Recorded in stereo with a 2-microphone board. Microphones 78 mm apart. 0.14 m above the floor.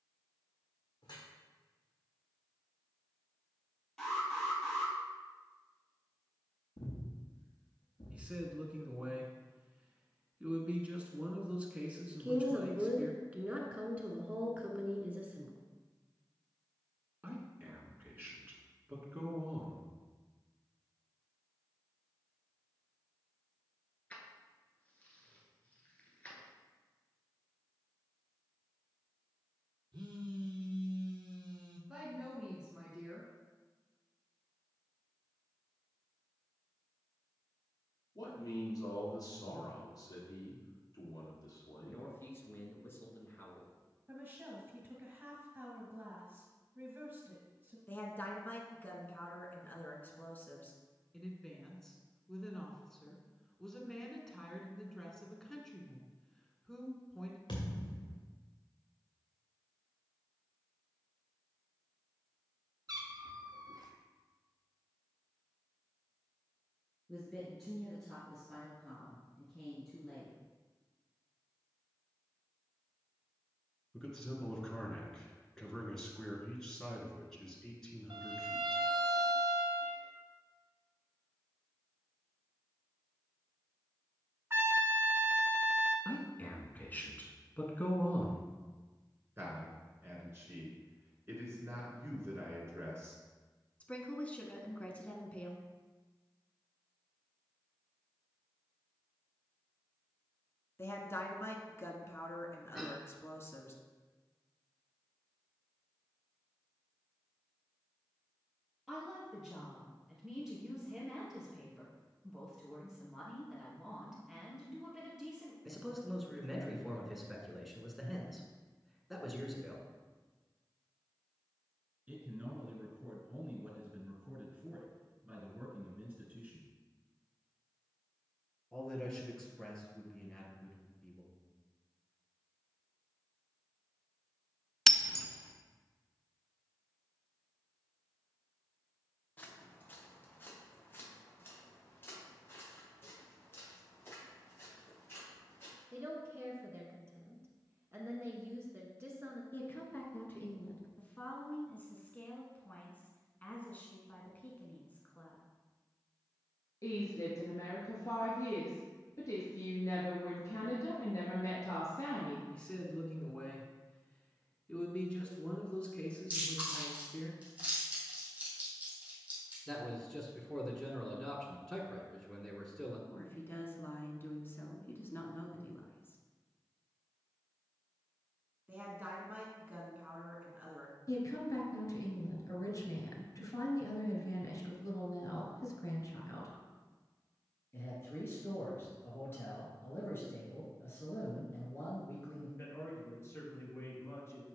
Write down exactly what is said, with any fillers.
He said, looking away, it would be just one of those cases in which Kings my of Wood experience. do not come till the whole company is assembled. I am patient, but go on. By no means, my dear. What means all this sorrow? Said he to one of the The slaves. northeast wind whistled and howled. From a shelf he took a half-hour glass, reversed it so They had dynamite, gunpowder, and other explosives. in advance, with an officer, was a man attired in the dress of a countryman, who pointed He was bitten too near the top of the spinal column and came too late. Look at the Temple of Karnak, covering a square each side of which is eighteen hundred feet. I am patient, but go on. Khan, added she, it is not you that I address. Sprinkle with sugar and grated lemon peel. They had dynamite, gunpowder, and other explosives. I like the job and mean to use him and his paper, both to earn some money that I want and do a bit of decent. I suppose the most rudimentary form of his speculation was the hens. That was years ago. It can normally report only what has been reported for it by the working of an institution. All that I should express would be inadequate and feeble. They don't care for their content, and then they use their dishonest. He had come back now to England. The following is the scale of points as issued by the Pekingese Club. He's lived in America five years, but if you never were in Canada and never met our Sammy. He said, looking away, it would be just one of those cases in which my experience. That was just before the general adoption of typewriters, when they were still. Or if he does lie in doing so, he does not know that he lies. They had dynamite, gunpowder, and other. He had come back now to England, a rich man, to find the other had vanished with little Nell, his grandchild. It had three stores, a hotel, a livery stable, a saloon, and one weekly. That argument certainly weighed much in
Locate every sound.
1.0 s dripping: 75° left (ahead or behind), 2.5 m
4.0 s an alarm: 5° left (ahead or behind), 3 m
6.8 s breathing: 65° left (ahead or behind), 1.7 m
8.1 s a man speaking: 15° right (ahead or behind), 1.1 m
12.1 s a woman speaking: 20° right (ahead or behind), 1.3 m
17.2 s a man speaking: 25° right (ahead or behind), 1.6 m
24.1 s keys jangling: 20° left (ahead or behind), 1.6 m
29.9 s a phone buzzing: 70° right (ahead or behind), 1.1 m
31.9 s a woman speaking: 10° right (ahead or behind), 1.5 m
38.1 s a man speaking: 55° left (ahead or behind), 3 m
41.8 s a man speaking: 30° left (ahead or behind), 1.7 m
44.1 s a woman speaking: 25° right (ahead or behind), 1.7 m
47.9 s a woman speaking: 25° left (ahead or behind), 1.4 m
51.1 s a woman speaking: 5° left (ahead or behind), 1.2 m
57.5 s a thud: 80° left, 2.5 m
62.9 s a cat meowing: 55° right (ahead or behind), 1.0 m
67.1 s a woman speaking: 5° left (ahead or behind), 2.5 m
73.9 s a man speaking: 5° left (ahead or behind), 2.0 m
78.1 s a violin: 80° right, 0.7 m
84.5 s a trumpet: 30° right (ahead or behind), 0.6 m
86.0 s a man speaking: 25° left (ahead or behind), 1.1 m
89.4 s a man speaking: 35° right (ahead or behind), 2.0 m
93.8 s a woman speaking: 15° left (ahead or behind), 1.0 m
100.8 s a woman speaking: 35° left (ahead or behind), 1.2 m
102.7 s a cough: 15° right (ahead or behind), 1.3 m
108.9 s a woman speaking: 5° right (ahead or behind), 3 m
115.7 s a man speaking: centre (ahead or behind), 1.3 m
122.1 s a man speaking: 20° right (ahead or behind), 2 m
128.7 s a man speaking: 10° left (ahead or behind), 2 m
134.9 s breaking glass: 5° left (ahead or behind), 0.6 m
139.4 s footsteps: 20° left (ahead or behind), 1.5 m; by 145.8 s 30° left (ahead or behind), 5 m
145.9 s a woman speaking: 35° right (ahead or behind), 1.4 m
149.5 s a woman speaking: 25° left (ahead or behind), 1.6 m
151.0 s a woman speaking: 20° left (ahead or behind), 1.1 m
156.8 s a woman speaking: 45° left (ahead or behind), 2.0 m
162.5 s a man speaking: 10° left (ahead or behind), 1.2 m
166.3 s chewing: 20° right (ahead or behind), 3 m
169.7 s a man speaking: centre (ahead or behind), 1.1 m
173.1 s a woman speaking: 30° left (ahead or behind), 1.3 m
178.7 s a woman speaking: 25° right (ahead or behind), 1.6 m
181.1 s a woman speaking: 50° left (ahead or behind), 1.9 m
187.7 s a man speaking: 30° left (ahead or behind), 2.5 m
192.6 s a man speaking: 35° left (ahead or behind), 2.5 m